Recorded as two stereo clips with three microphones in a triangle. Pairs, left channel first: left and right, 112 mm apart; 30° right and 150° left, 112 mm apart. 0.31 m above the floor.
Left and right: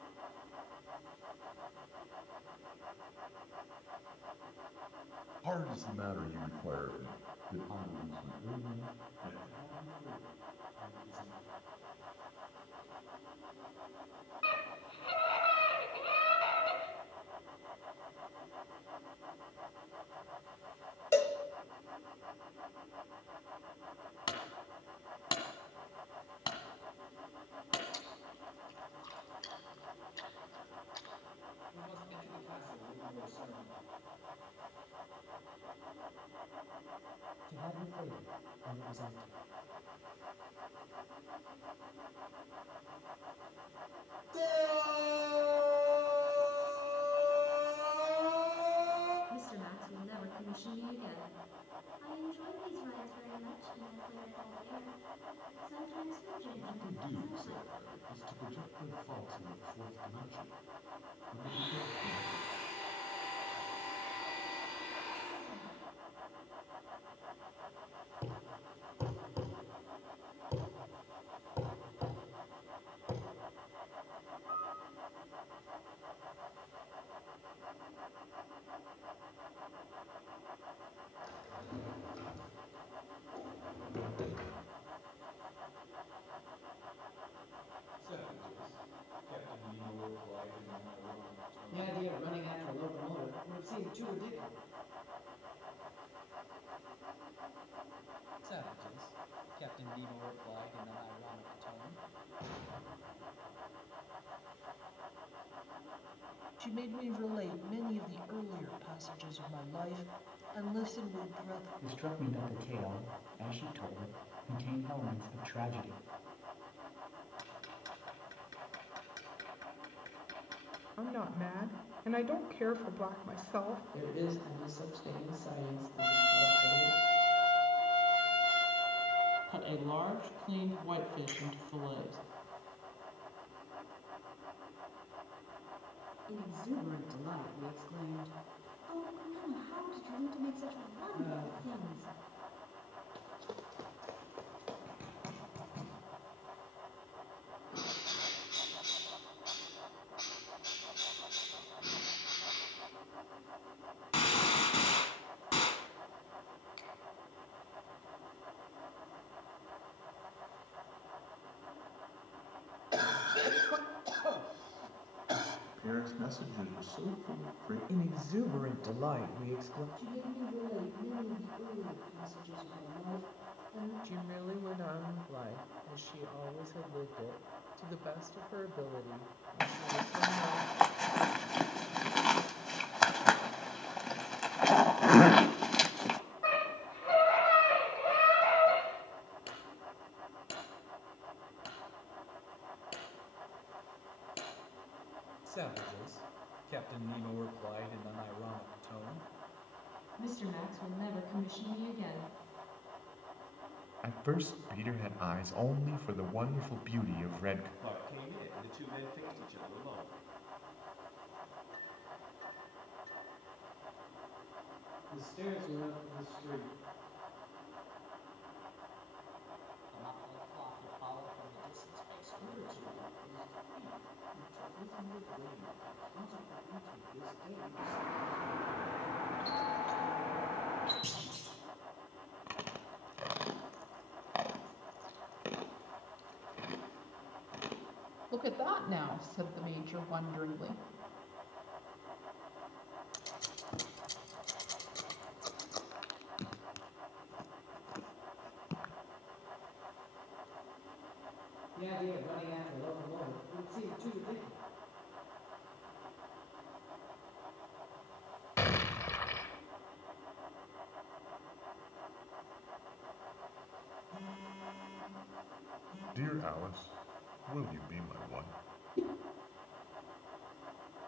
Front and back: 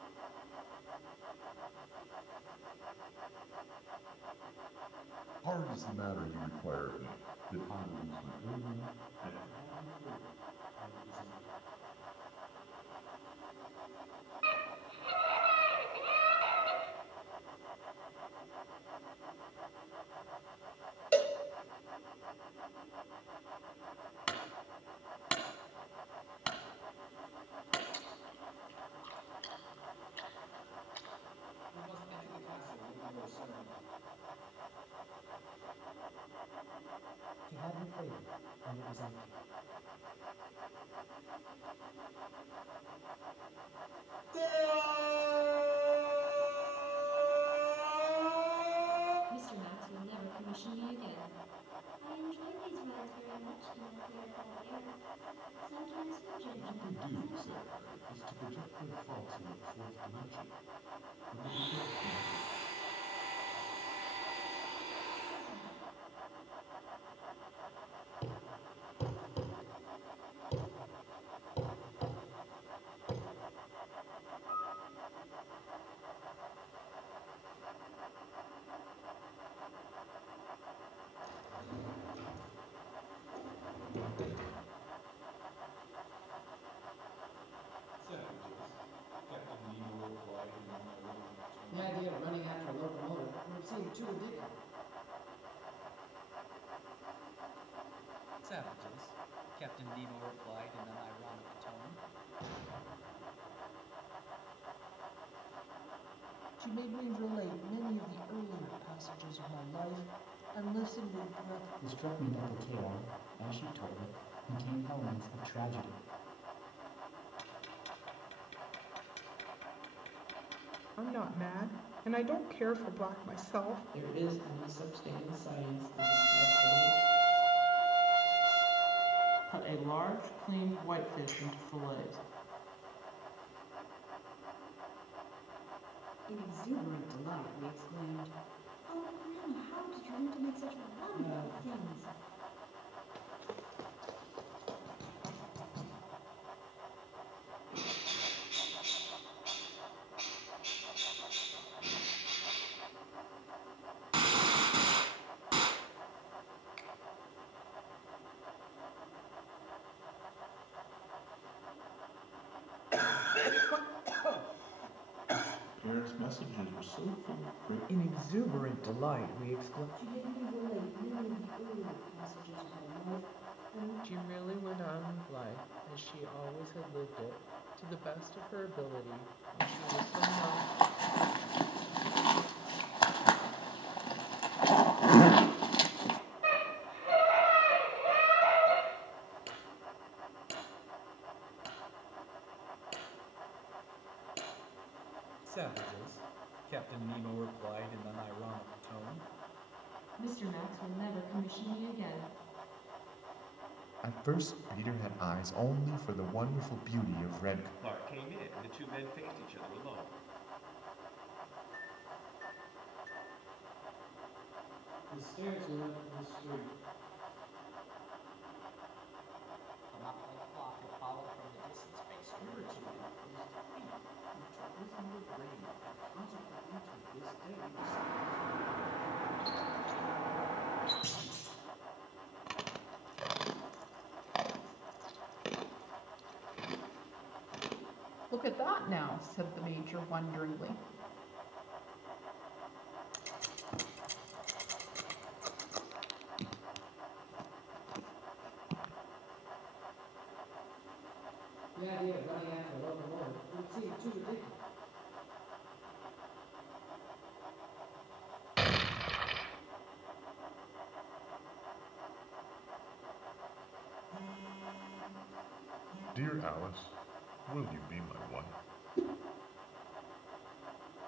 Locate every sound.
5.4 s a man speaking: straight ahead, 1.7 m; by 9.3 s 130° right, 3.5 m
9.4 s a man speaking: 160° right, 7 m
14.4 s a scream: 120° left, 3.5 m
21.1 s a cowbell: 40° left, 1.2 m
24.3 s a clunk: 50° left, 1.7 m
27.9 s chewing: 40° left, 2 m
31.7 s a man speaking: 120° left, 6.5 m
37.5 s a man speaking: 90° right, 1.4 m
44.3 s a shout: 145° right, 3.5 m
49.3 s a woman speaking: 155° left, 3 m
52.0 s a woman speaking: 155° left, 4 m
56.5 s a man speaking: 120° left, 2.5 m
61.4 s a blender: 170° left, 6 m
68.2 s a thud: 25° right, 3.5 m
74.5 s a piano: 45° right, 2 m
81.2 s a drawer: 170° left, 6 m
88.0 s a man speaking: 140° left, 7.5 m
91.7 s a man speaking: 115° left, 4.5 m
98.4 s a man speaking: 65° left, 1.6 m
102.4 s an explosion: 155° right, 5 m
106.6 s a woman speaking: straight ahead, 1.4 m
111.8 s a man speaking: 15° right, 2 m
117.4 s ticking: 35° right, 1.9 m
121.0 s a woman speaking: 135° right, 1.1 m
123.9 s a woman speaking: 150° left, 6.5 m
126.0 s a trumpet: 110° left, 1.1 m
129.5 s a woman speaking: 90° right, 2 m
131.3 s a finger snap: 170° right, 9 m
136.3 s a woman speaking: 50° right, 3 m
141.1 s laughter: 170° left, 5.5 m
143.2 s running footsteps: 125° right, 1.5 m; by 144.8 s 170° right, 2 m
144.9 s a zipper: 165° right, 4.5 m
147.7 s a bird: 135° left, 1.4 m
154.1 s a gunshot: 115° left, 0.7 m
156.8 s a finger snap: 50° left, 1.9 m
162.9 s a cough: 90° right, 1.5 m
165.7 s a man speaking: 40° right, 3 m
167.9 s a woman speaking: 85° right, 1.0 m
170.0 s a woman speaking: 145° right, 6.5 m
174.0 s a woman speaking: 90° right, 0.9 m
179.6 s a zipper: 5° left, 0.6 m
186.4 s a scream: 150° left, 9.5 m
189.5 s a clunk: 125° left, 3.5 m
195.5 s a man speaking: 110° left, 1.3 m
200.2 s a woman speaking: 35° left, 2.5 m
204.0 s a man speaking: 30° right, 1.0 m
207.8 s a man speaking: 130° right, 2.5 m
211.7 s a microwave: 90° right, 4 m
215.1 s a man speaking: 175° left, 6.5 m
219.9 s a man speaking: 110° right, 2.5 m
222.4 s a man speaking: 120° right, 4 m
227.8 s a doorbell: 165° right, 8.5 m
231.0 s a clunk: 95° right, 4.5 m
232.5 s chewing: 130° right, 0.9 m
238.3 s a woman speaking: 80° right, 1.1 m
243.1 s scissors: 95° left, 0.9 m
245.9 s a crack: 150° left, 0.5 m
251.8 s a man speaking: 110° left, 4.5 m
258.6 s an explosion: 60° left, 0.6 m
264.1 s a phone buzzing: straight behind, 5 m
266.1 s a man speaking: 85° right, 0.9 m
269.0 s a whoosh: 85° right, 4.5 m